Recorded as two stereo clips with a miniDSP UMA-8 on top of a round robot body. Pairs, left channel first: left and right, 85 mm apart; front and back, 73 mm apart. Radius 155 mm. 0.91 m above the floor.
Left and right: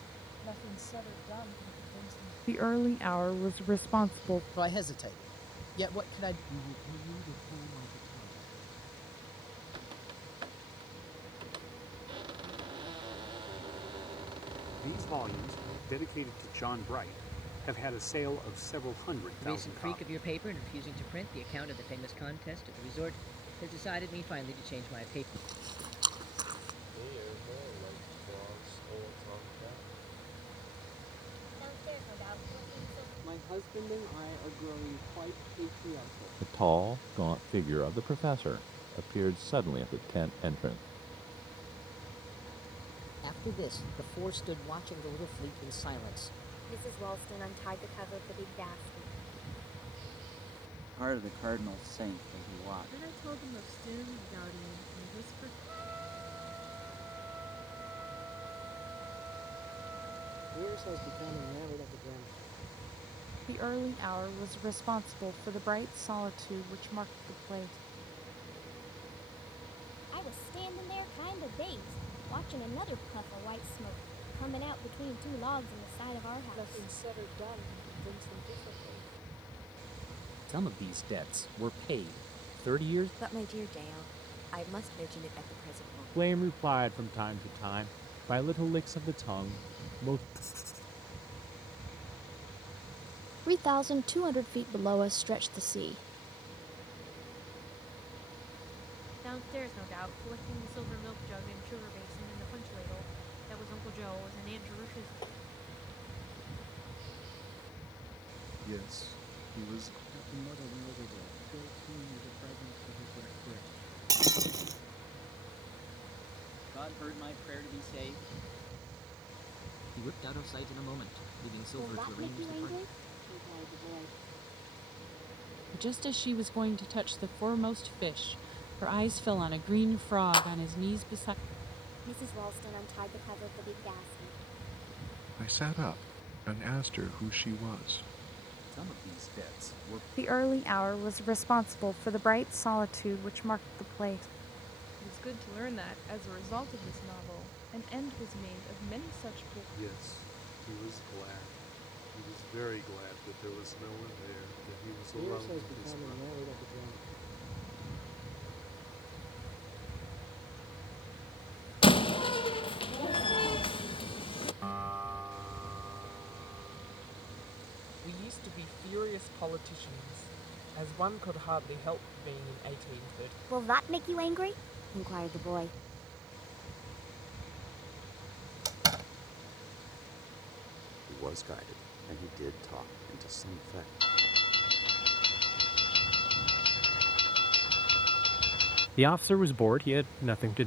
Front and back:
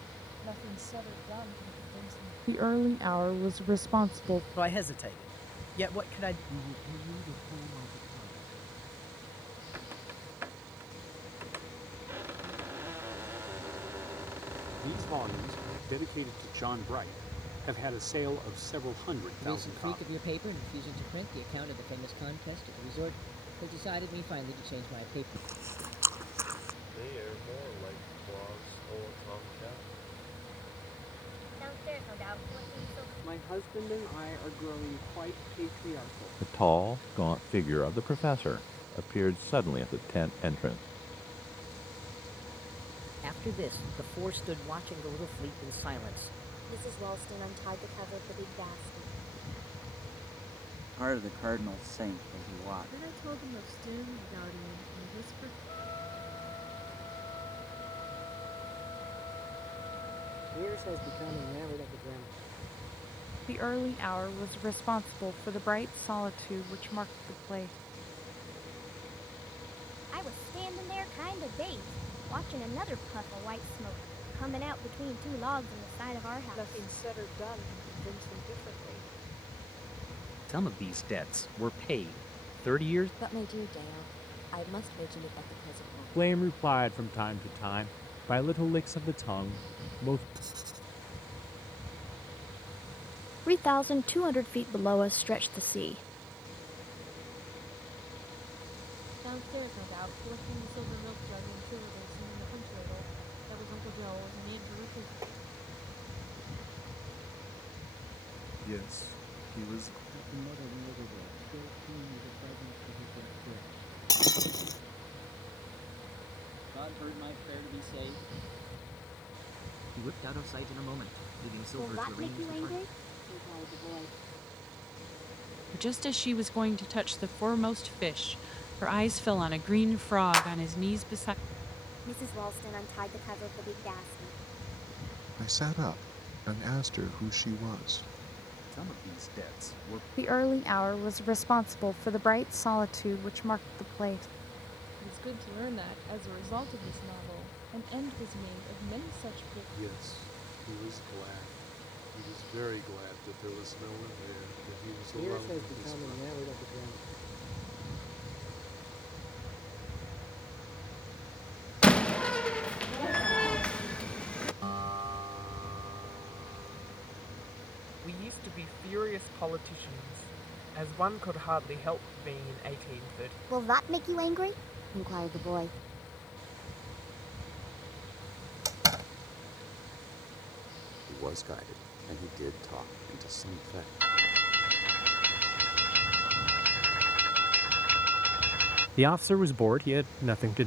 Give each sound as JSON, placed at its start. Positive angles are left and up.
{"t": 0.4, "sound": "a woman speaking", "azimuth_deg": 140}
{"t": 2.5, "sound": "a woman speaking", "azimuth_deg": 160}
{"t": 4.6, "sound": "a man speaking", "azimuth_deg": 60}
{"t": 6.5, "sound": "a man speaking", "azimuth_deg": 125}
{"t": 9.7, "sound": "a squeak", "azimuth_deg": -120}
{"t": 14.8, "sound": "a man speaking", "azimuth_deg": 145}
{"t": 19.4, "sound": "a man speaking", "azimuth_deg": 175}
{"t": 25.4, "sound": "chewing", "azimuth_deg": -125}
{"t": 26.8, "sound": "a man speaking", "azimuth_deg": -70}
{"t": 31.6, "sound": "a woman speaking", "azimuth_deg": -110}
{"t": 33.2, "sound": "a woman speaking", "azimuth_deg": -65}
{"t": 36.4, "sound": "a man speaking", "azimuth_deg": -60}
{"t": 43.2, "sound": "a man speaking", "azimuth_deg": 115}
{"t": 46.7, "sound": "a woman speaking", "azimuth_deg": 165}
{"t": 51.0, "sound": "a man speaking", "azimuth_deg": -130}
{"t": 52.9, "sound": "a woman speaking", "azimuth_deg": -145}
{"t": 55.6, "sound": "a trumpet", "azimuth_deg": -15}
{"t": 60.5, "sound": "a man speaking", "azimuth_deg": -120}
{"t": 63.5, "sound": "a woman speaking", "azimuth_deg": -65}
{"t": 70.1, "sound": "a woman speaking", "azimuth_deg": 105}
{"t": 76.5, "sound": "a woman speaking", "azimuth_deg": -75}
{"t": 80.5, "sound": "a man speaking", "azimuth_deg": -75}
{"t": 83.2, "sound": "a woman speaking", "azimuth_deg": -5}
{"t": 86.2, "sound": "a man speaking", "azimuth_deg": -50}
{"t": 90.3, "sound": "writing", "azimuth_deg": 150}
{"t": 93.5, "sound": "a woman speaking", "azimuth_deg": -65}
{"t": 99.2, "sound": "a woman speaking", "azimuth_deg": 180}
{"t": 105.2, "sound": "tapping", "azimuth_deg": 130}
{"t": 108.6, "sound": "a man speaking", "azimuth_deg": -50}
{"t": 110.1, "sound": "a man speaking", "azimuth_deg": -160}
{"t": 114.1, "sound": "breaking glass", "azimuth_deg": -40}
{"t": 116.7, "sound": "a man speaking", "azimuth_deg": 170}
{"t": 120.0, "sound": "a man speaking", "azimuth_deg": 130}
{"t": 121.8, "sound": "a woman speaking", "azimuth_deg": -75}
{"t": 125.7, "sound": "a woman speaking", "azimuth_deg": -95}
{"t": 130.3, "sound": "a clap", "azimuth_deg": 85}
{"t": 132.1, "sound": "a woman speaking", "azimuth_deg": -65}
{"t": 135.4, "sound": "a man speaking", "azimuth_deg": -155}
{"t": 138.7, "sound": "a man speaking", "azimuth_deg": -40}
{"t": 140.2, "sound": "a woman speaking", "azimuth_deg": 35}
{"t": 145.0, "sound": "a woman speaking", "azimuth_deg": 170}
{"t": 149.7, "sound": "a man speaking", "azimuth_deg": 145}
{"t": 155.2, "sound": "a man speaking", "azimuth_deg": -60}
{"t": 161.8, "sound": "a door slam", "azimuth_deg": 75}
{"t": 164.6, "sound": "a guitar", "azimuth_deg": -160}
{"t": 168.0, "sound": "a woman speaking", "azimuth_deg": -110}
{"t": 173.5, "sound": "a woman speaking", "azimuth_deg": -150}
{"t": 178.7, "sound": "a door slam", "azimuth_deg": -135}
{"t": 181.1, "sound": "a man speaking", "azimuth_deg": -140}
{"t": 184.0, "sound": "a bell", "azimuth_deg": 110}
{"t": 189.0, "sound": "a man speaking", "azimuth_deg": 145}